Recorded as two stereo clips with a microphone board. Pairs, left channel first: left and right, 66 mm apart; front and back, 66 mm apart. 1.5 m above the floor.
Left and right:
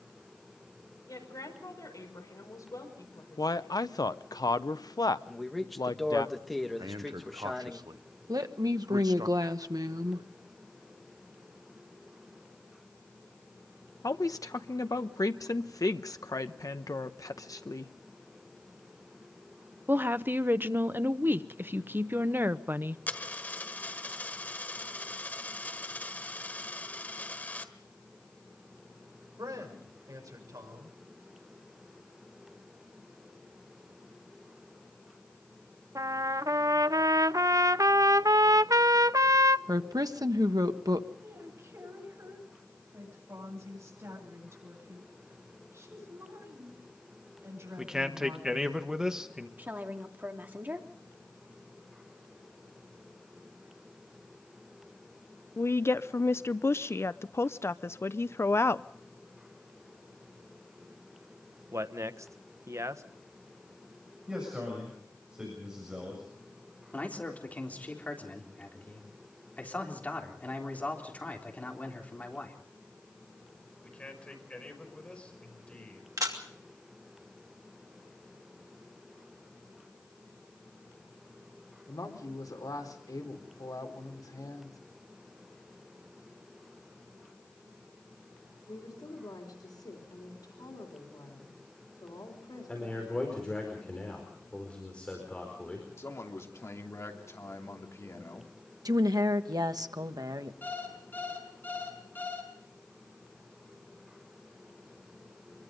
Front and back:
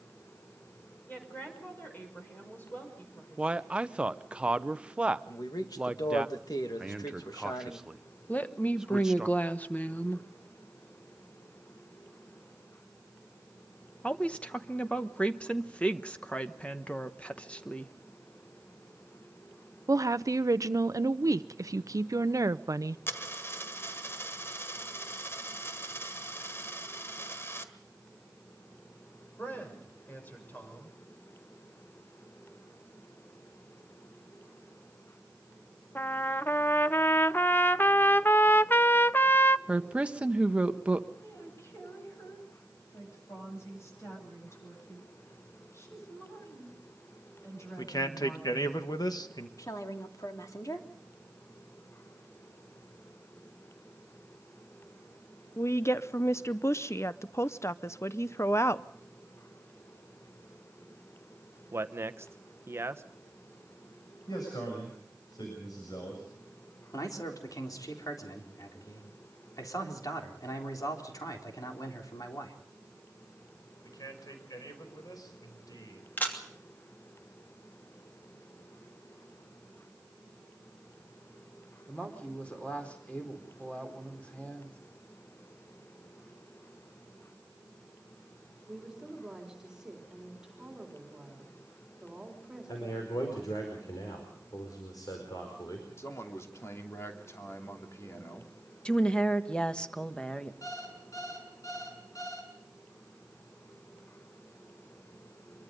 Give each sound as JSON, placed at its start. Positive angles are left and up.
{"t": 1.1, "sound": "a woman speaking", "azimuth_deg": 60, "distance_m": 5.5}
{"t": 3.4, "sound": "a man speaking", "azimuth_deg": 105, "distance_m": 0.7}
{"t": 5.3, "sound": "a man speaking", "azimuth_deg": 0, "distance_m": 2.0}
{"t": 6.8, "sound": "a man speaking", "azimuth_deg": -100, "distance_m": 1.1}
{"t": 8.3, "sound": "a woman speaking", "azimuth_deg": -65, "distance_m": 1.3}
{"t": 14.0, "sound": "a woman speaking", "azimuth_deg": 70, "distance_m": 0.9}
{"t": 19.9, "sound": "a woman speaking", "azimuth_deg": -145, "distance_m": 0.8}
{"t": 23.1, "sound": "a dropped coin", "azimuth_deg": 35, "distance_m": 1.7}
{"t": 29.4, "sound": "a man speaking", "azimuth_deg": -65, "distance_m": 7.0}
{"t": 36.0, "sound": "a trumpet", "azimuth_deg": -60, "distance_m": 0.5}
{"t": 39.7, "sound": "a woman speaking", "azimuth_deg": -110, "distance_m": 1.3}
{"t": 41.2, "sound": "a woman speaking", "azimuth_deg": -45, "distance_m": 9.0}
{"t": 47.8, "sound": "a man speaking", "azimuth_deg": -10, "distance_m": 1.6}
{"t": 49.6, "sound": "a woman speaking", "azimuth_deg": -30, "distance_m": 2.5}
{"t": 55.6, "sound": "a woman speaking", "azimuth_deg": 40, "distance_m": 0.5}
{"t": 61.7, "sound": "a man speaking", "azimuth_deg": -130, "distance_m": 1.0}
{"t": 64.3, "sound": "a man speaking", "azimuth_deg": -15, "distance_m": 7.0}
{"t": 66.9, "sound": "a man speaking", "azimuth_deg": 25, "distance_m": 3.5}
{"t": 73.8, "sound": "a man speaking", "azimuth_deg": 15, "distance_m": 5.5}
{"t": 76.2, "sound": "a camera shutter", "azimuth_deg": -60, "distance_m": 3.0}
{"t": 81.9, "sound": "a woman speaking", "azimuth_deg": 70, "distance_m": 4.0}
{"t": 88.7, "sound": "a woman speaking", "azimuth_deg": 100, "distance_m": 3.5}
{"t": 92.7, "sound": "a man speaking", "azimuth_deg": 15, "distance_m": 5.0}
{"t": 96.0, "sound": "a man speaking", "azimuth_deg": 45, "distance_m": 3.0}
{"t": 98.8, "sound": "a woman speaking", "azimuth_deg": -75, "distance_m": 1.3}
{"t": 100.6, "sound": "an alarm clock", "azimuth_deg": 30, "distance_m": 5.5}